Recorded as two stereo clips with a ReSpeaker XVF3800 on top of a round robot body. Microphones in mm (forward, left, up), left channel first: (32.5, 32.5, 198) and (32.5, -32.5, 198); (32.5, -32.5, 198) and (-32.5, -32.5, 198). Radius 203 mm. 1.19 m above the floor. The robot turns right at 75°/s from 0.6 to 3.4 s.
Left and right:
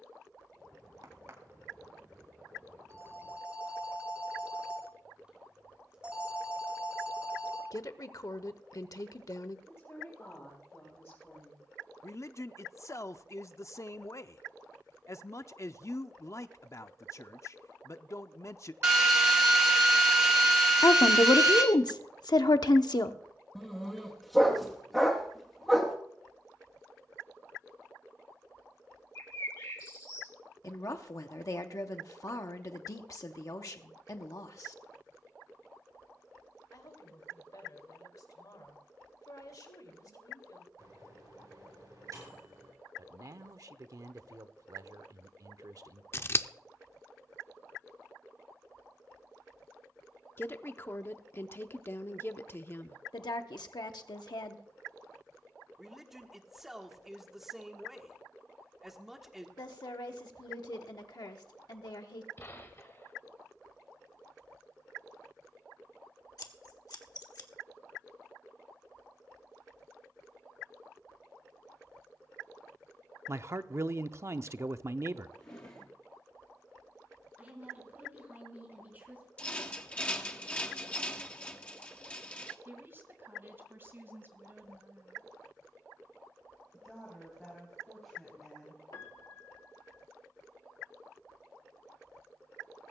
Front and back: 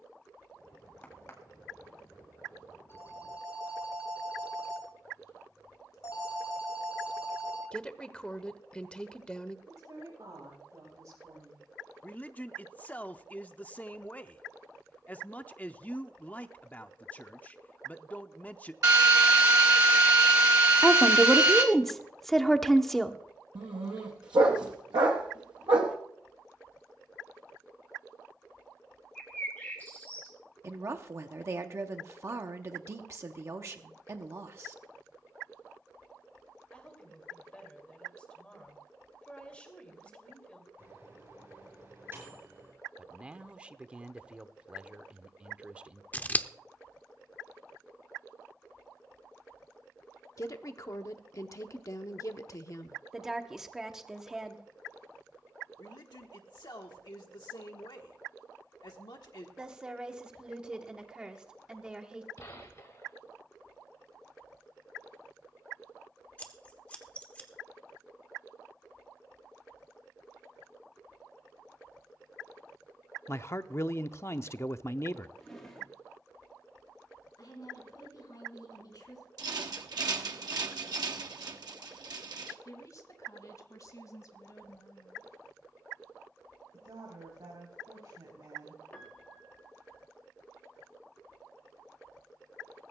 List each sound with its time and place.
1.0 s a crack: 65° right, 2.5 m; by 1.6 s 25° right, 2.5 m
2.9 s a phone ringing: 55° right, 4 m; by 7.6 s 15° right, 4 m
7.7 s a woman speaking: 70° left, 0.9 m
9.7 s a woman speaking: 155° left, 6 m
12.0 s a man speaking: 60° left, 0.6 m
18.8 s a drill: 145° right, 0.8 m
20.8 s a woman speaking: 85° left, 0.8 m
23.6 s a dog barking: straight behind, 0.8 m
29.1 s a bird: 60° left, 2.5 m
30.6 s a woman speaking: 130° left, 0.7 m
36.7 s a woman speaking: 70° left, 2.5 m
40.8 s a microwave: 120° right, 9 m
43.0 s a man speaking: 110° right, 0.8 m
46.1 s scissors: 55° left, 0.6 m
50.4 s a woman speaking: 35° left, 0.8 m
53.1 s a woman speaking: 95° left, 0.8 m
55.8 s a man speaking: 5° right, 1.4 m
59.6 s a woman speaking: 105° left, 1.1 m
62.4 s a gunshot: 40° left, 1.9 m
66.4 s scissors: 65° left, 1.2 m
73.3 s a man speaking: 45° right, 0.7 m
75.4 s a drawer: 60° left, 0.8 m
77.4 s a woman speaking: 25° right, 4.5 m
79.4 s a rattle: 160° left, 0.8 m
82.7 s a woman speaking: 35° right, 2.0 m
86.7 s a woman speaking: straight behind, 3.5 m
88.9 s a piano: 60° left, 0.9 m